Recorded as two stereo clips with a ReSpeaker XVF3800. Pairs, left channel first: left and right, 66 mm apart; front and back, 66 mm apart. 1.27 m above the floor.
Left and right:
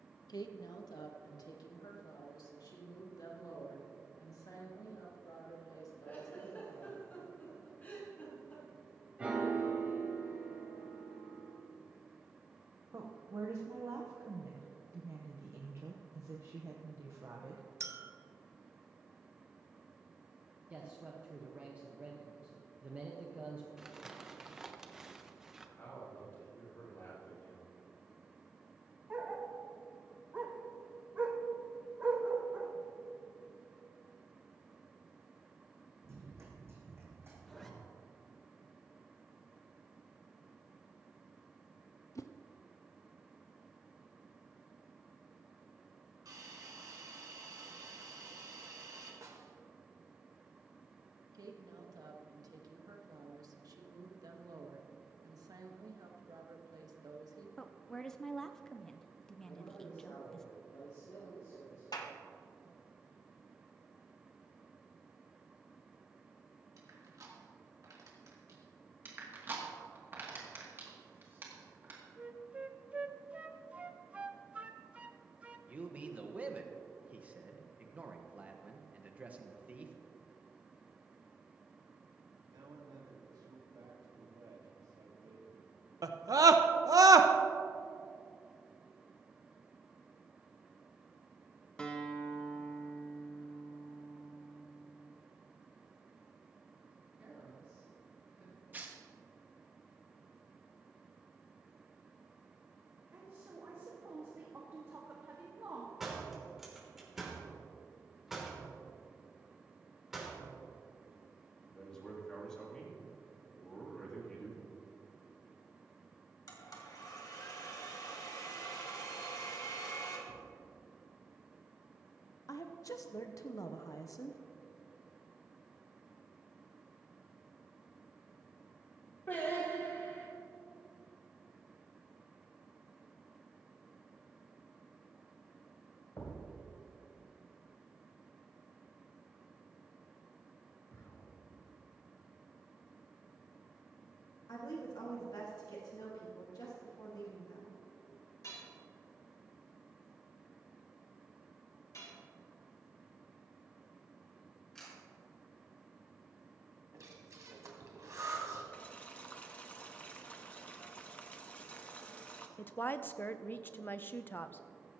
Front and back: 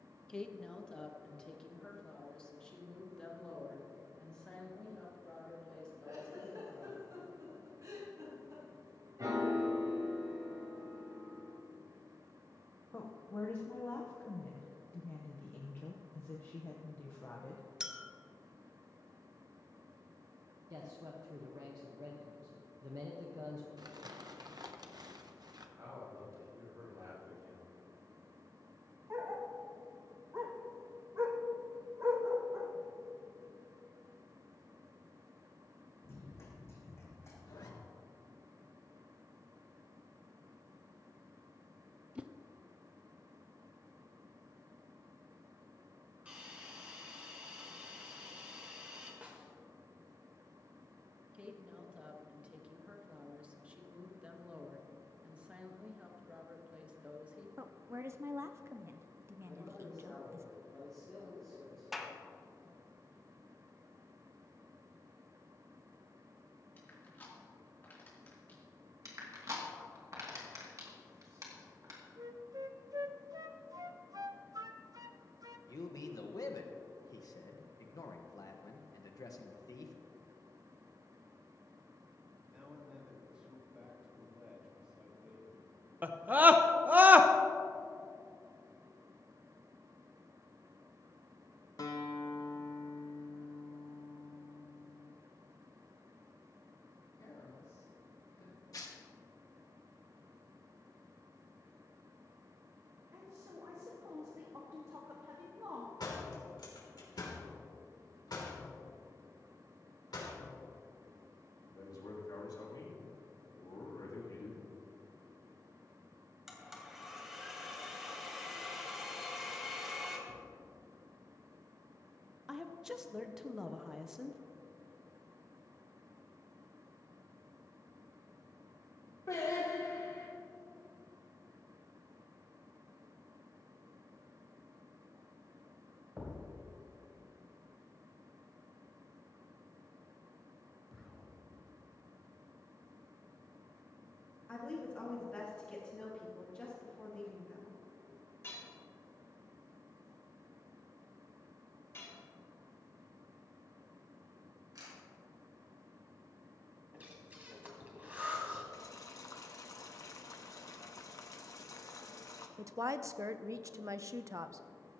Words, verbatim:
Kate knelt up, and taking her flowers, she moved them lower and silently helped Robert place the rest of the bouquet. But where does my laugh come in? Demanded the angel, as if she had been defrauded. Death swept through the ranks of the Redcoats. The minute the guns... How I'd love to hear her laugh again. Kate knelt up, and taking her flowers, she moved them lower and silently helped Robert place those he... But where does my laugh come in? Demanded the angel. As... by the sail of the service. You mean the women, he said, ignoring Gladwin and addressing the thief. Now and then they would swoop back to the ledge beside David. Ah! Ah! And so I suppose they often talk of having long... That is where the flowers help me? Or I think you do. I have just learned to love a hyacinth. I believe it's always best to get to know people just before leaving them. Its wide skirt reached to my shoe tops.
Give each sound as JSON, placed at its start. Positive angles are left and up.
{"t": 0.3, "sound": "a woman speaking", "azimuth_deg": 80, "distance_m": 0.9}
{"t": 6.0, "sound": "a giggle", "azimuth_deg": 155, "distance_m": 4.0}
{"t": 9.2, "sound": "a piano", "azimuth_deg": -160, "distance_m": 2.0}
{"t": 12.9, "sound": "a woman speaking", "azimuth_deg": -50, "distance_m": 1.0}
{"t": 17.8, "sound": "a clink", "azimuth_deg": -105, "distance_m": 0.7}
{"t": 20.7, "sound": "a man speaking", "azimuth_deg": -155, "distance_m": 1.3}
{"t": 23.8, "sound": "crumpling", "azimuth_deg": -170, "distance_m": 0.8}
{"t": 25.8, "sound": "a man speaking", "azimuth_deg": 145, "distance_m": 4.5}
{"t": 29.1, "sound": "a dog barking", "azimuth_deg": -150, "distance_m": 1.3}
{"t": 36.0, "sound": "running footsteps", "azimuth_deg": -45, "distance_m": 4.0}
{"t": 37.4, "sound": "a zipper", "azimuth_deg": 5, "distance_m": 2.0}
{"t": 42.1, "sound": "a whoosh", "azimuth_deg": 110, "distance_m": 0.5}
{"t": 46.2, "sound": "a hiss", "azimuth_deg": -110, "distance_m": 3.5}
{"t": 49.2, "sound": "a snare drum", "azimuth_deg": -115, "distance_m": 1.7}
{"t": 51.3, "sound": "a woman speaking", "azimuth_deg": -110, "distance_m": 1.4}
{"t": 57.6, "sound": "a woman speaking", "azimuth_deg": 170, "distance_m": 0.6}
{"t": 59.5, "sound": "a man speaking", "azimuth_deg": 85, "distance_m": 3.0}
{"t": 61.9, "sound": "a clap", "azimuth_deg": 95, "distance_m": 1.2}
{"t": 66.8, "sound": "crushing", "azimuth_deg": -60, "distance_m": 3.0}
{"t": 69.0, "sound": "crushing", "azimuth_deg": -145, "distance_m": 2.5}
{"t": 72.2, "sound": "a flute", "azimuth_deg": -155, "distance_m": 0.6}
{"t": 75.7, "sound": "a man speaking", "azimuth_deg": -25, "distance_m": 1.4}
{"t": 82.5, "sound": "a man speaking", "azimuth_deg": -105, "distance_m": 1.8}
{"t": 86.0, "sound": "a scream", "azimuth_deg": -115, "distance_m": 0.8}
{"t": 91.8, "sound": "a guitar", "azimuth_deg": 15, "distance_m": 1.0}
{"t": 97.2, "sound": "a woman speaking", "azimuth_deg": -20, "distance_m": 3.5}
{"t": 98.7, "sound": "tearing paper", "azimuth_deg": -25, "distance_m": 1.4}
{"t": 103.1, "sound": "a woman speaking", "azimuth_deg": -140, "distance_m": 1.7}
{"t": 106.0, "sound": "a door slam", "azimuth_deg": -5, "distance_m": 3.0}
{"t": 111.7, "sound": "a man speaking", "azimuth_deg": 10, "distance_m": 3.0}
{"t": 116.5, "sound": "a blender", "azimuth_deg": 95, "distance_m": 2.5}
{"t": 120.3, "sound": "a thud", "azimuth_deg": 180, "distance_m": 2.0}
{"t": 122.5, "sound": "a woman speaking", "azimuth_deg": 100, "distance_m": 0.7}
{"t": 129.3, "sound": "singing", "azimuth_deg": 35, "distance_m": 4.0}
{"t": 136.2, "sound": "a thud", "azimuth_deg": 115, "distance_m": 2.5}
{"t": 140.9, "sound": "an explosion", "azimuth_deg": 85, "distance_m": 1.3}
{"t": 144.5, "sound": "a woman speaking", "azimuth_deg": 75, "distance_m": 2.0}
{"t": 148.4, "sound": "hammering", "azimuth_deg": 55, "distance_m": 5.0}
{"t": 154.8, "sound": "a camera shutter", "azimuth_deg": 170, "distance_m": 4.0}
{"t": 156.9, "sound": "breathing", "azimuth_deg": -115, "distance_m": 2.0}
{"t": 158.7, "sound": "boiling", "azimuth_deg": 25, "distance_m": 1.0}
{"t": 162.6, "sound": "a woman speaking", "azimuth_deg": 145, "distance_m": 0.5}